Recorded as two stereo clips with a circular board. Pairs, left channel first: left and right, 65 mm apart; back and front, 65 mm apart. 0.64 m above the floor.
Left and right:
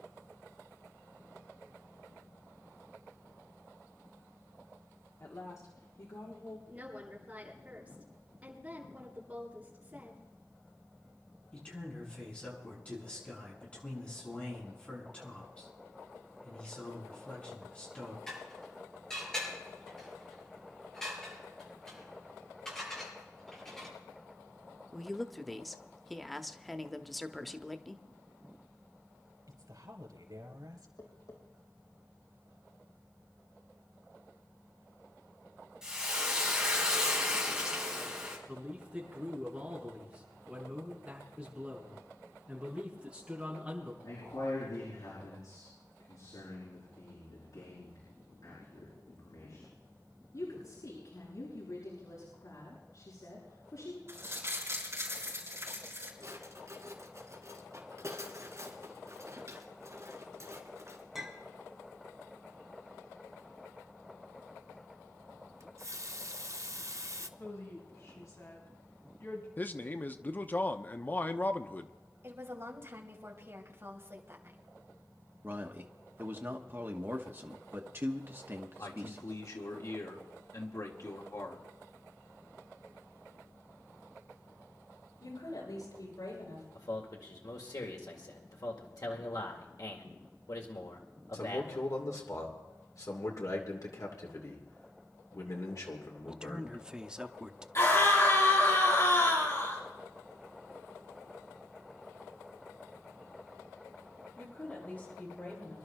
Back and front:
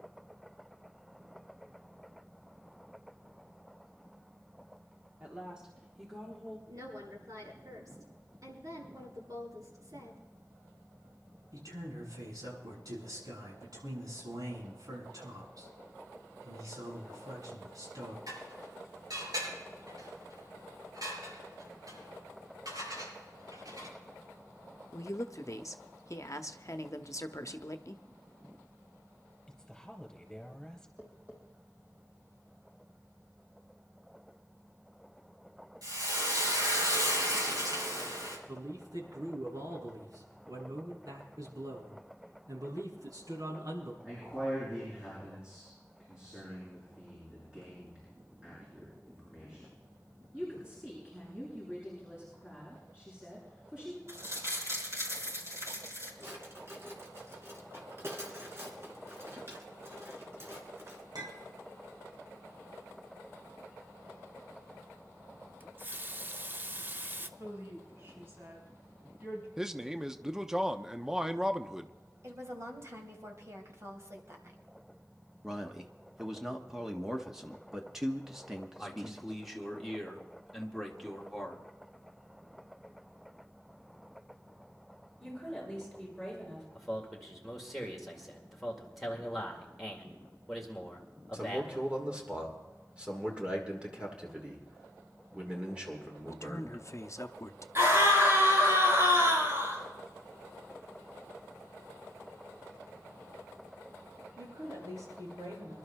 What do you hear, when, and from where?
5.2 s a woman speaking: 60° left, 1.8 m; by 6.6 s 95° left, 2.5 m
6.7 s a woman speaking: 20° right, 8 m
11.5 s a man speaking: 20° left, 7 m
18.3 s dishes clattering: 10° left, 7.5 m
24.9 s a woman speaking: 175° left, 1.0 m
29.5 s a woman speaking: 100° right, 3.5 m
31.0 s tapping: 60° left, 5 m
35.8 s frying: 10° right, 5.5 m
38.5 s a man speaking: 15° right, 6.5 m
44.0 s a man speaking: 75° left, 7 m
50.3 s a woman speaking: 75° left, 8 m
54.1 s crumpling: 40° right, 5 m
56.2 s a drawer: 50° right, 3 m
61.1 s a clink: 5° right, 3.5 m
65.6 s a running tap: 55° right, 0.7 m
67.4 s a woman speaking: 50° left, 4.5 m
69.6 s a man speaking: 70° left, 0.8 m
72.2 s a woman speaking: 40° right, 3 m
75.4 s a man speaking: 75° right, 1.0 m
78.8 s a man speaking: 90° left, 2 m
85.2 s a woman speaking: 90° left, 9.5 m
86.8 s a man speaking: 90° left, 2 m
91.3 s a man speaking: 70° left, 2.5 m
96.3 s a man speaking: 165° right, 0.8 m
97.8 s a scream: 45° left, 9 m
104.4 s a woman speaking: 25° left, 9 m